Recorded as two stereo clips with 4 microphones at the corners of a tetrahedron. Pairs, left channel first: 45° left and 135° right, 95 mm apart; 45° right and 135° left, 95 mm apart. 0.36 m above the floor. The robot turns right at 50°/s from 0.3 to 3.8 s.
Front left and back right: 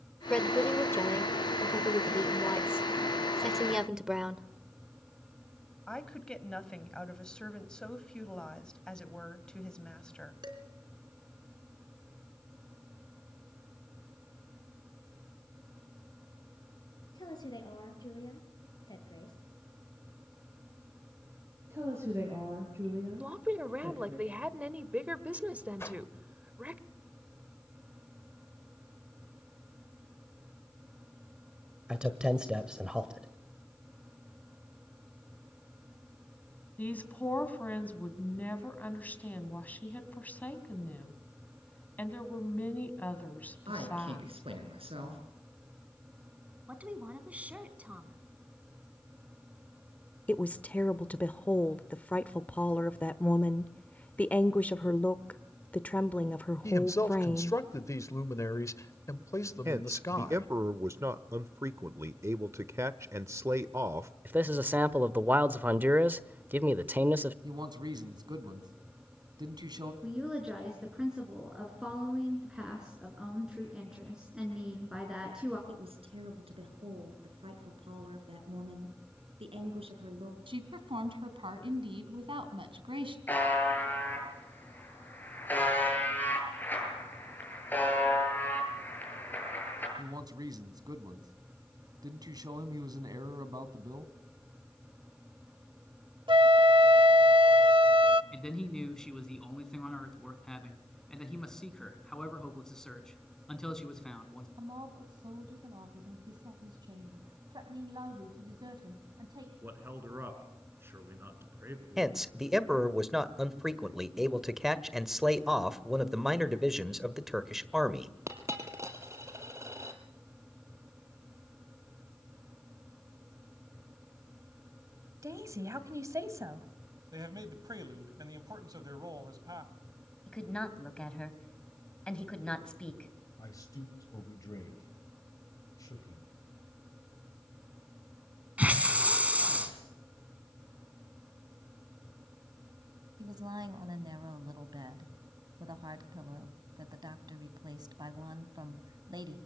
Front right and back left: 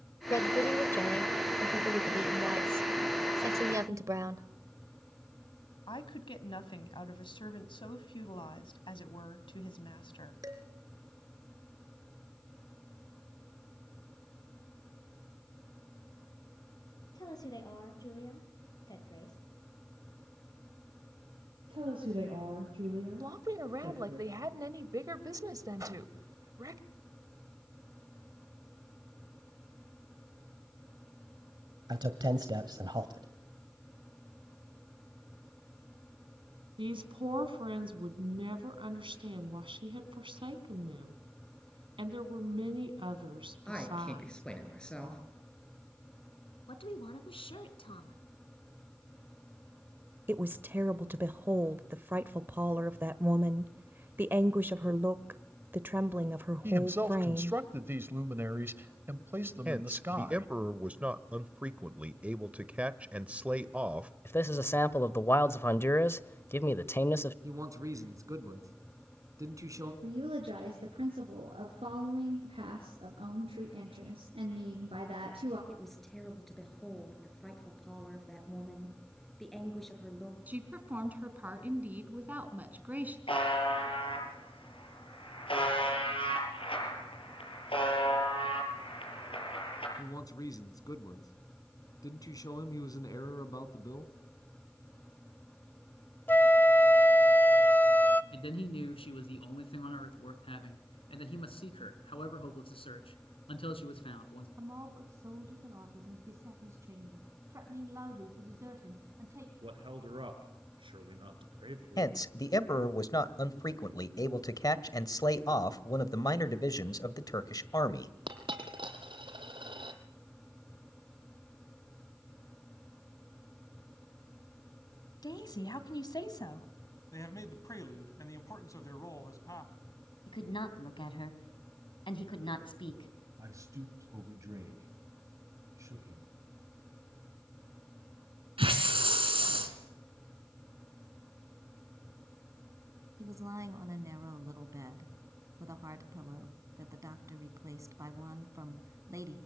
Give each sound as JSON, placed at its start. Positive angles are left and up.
{"t": 0.3, "sound": "a woman speaking", "azimuth_deg": -30, "distance_m": 1.1}
{"t": 5.9, "sound": "a woman speaking", "azimuth_deg": -35, "distance_m": 2.5}
{"t": 10.4, "sound": "dishes clattering", "azimuth_deg": -175, "distance_m": 3.5}
{"t": 17.1, "sound": "a woman speaking", "azimuth_deg": 0, "distance_m": 6.5}
{"t": 21.7, "sound": "a woman speaking", "azimuth_deg": 165, "distance_m": 6.5}
{"t": 23.2, "sound": "a woman speaking", "azimuth_deg": 155, "distance_m": 1.4}
{"t": 25.8, "sound": "a whoosh", "azimuth_deg": 100, "distance_m": 1.1}
{"t": 31.9, "sound": "a man speaking", "azimuth_deg": 145, "distance_m": 1.6}
{"t": 36.8, "sound": "a woman speaking", "azimuth_deg": 115, "distance_m": 3.5}
{"t": 43.7, "sound": "a man speaking", "azimuth_deg": -125, "distance_m": 6.5}
{"t": 46.7, "sound": "a woman speaking", "azimuth_deg": -60, "distance_m": 3.0}
{"t": 50.3, "sound": "a woman speaking", "azimuth_deg": 100, "distance_m": 0.8}
{"t": 56.6, "sound": "a man speaking", "azimuth_deg": 80, "distance_m": 1.7}
{"t": 59.6, "sound": "a man speaking", "azimuth_deg": -165, "distance_m": 0.9}
{"t": 64.2, "sound": "a man speaking", "azimuth_deg": -80, "distance_m": 1.0}
{"t": 67.4, "sound": "a man speaking", "azimuth_deg": -175, "distance_m": 4.0}
{"t": 70.0, "sound": "a woman speaking", "azimuth_deg": 145, "distance_m": 5.0}
{"t": 75.7, "sound": "a woman speaking", "azimuth_deg": -135, "distance_m": 6.0}
{"t": 80.5, "sound": "a woman speaking", "azimuth_deg": -155, "distance_m": 4.0}
{"t": 83.3, "sound": "a buzzer", "azimuth_deg": -25, "distance_m": 9.0}
{"t": 90.0, "sound": "a man speaking", "azimuth_deg": -90, "distance_m": 2.5}
{"t": 96.3, "sound": "a flute", "azimuth_deg": -110, "distance_m": 0.7}
{"t": 98.3, "sound": "a man speaking", "azimuth_deg": -40, "distance_m": 4.0}
{"t": 104.6, "sound": "a woman speaking", "azimuth_deg": -170, "distance_m": 3.0}
{"t": 109.6, "sound": "a man speaking", "azimuth_deg": 160, "distance_m": 4.5}
{"t": 112.0, "sound": "a man speaking", "azimuth_deg": -50, "distance_m": 1.5}
{"t": 118.3, "sound": "a dropped coin", "azimuth_deg": 165, "distance_m": 2.5}
{"t": 125.2, "sound": "a woman speaking", "azimuth_deg": -80, "distance_m": 2.0}
{"t": 127.1, "sound": "a man speaking", "azimuth_deg": -95, "distance_m": 2.5}
{"t": 130.3, "sound": "a woman speaking", "azimuth_deg": -35, "distance_m": 3.0}
{"t": 133.4, "sound": "a man speaking", "azimuth_deg": 90, "distance_m": 2.5}
{"t": 138.6, "sound": "a hiss", "azimuth_deg": 150, "distance_m": 3.5}
{"t": 143.2, "sound": "a woman speaking", "azimuth_deg": -170, "distance_m": 2.5}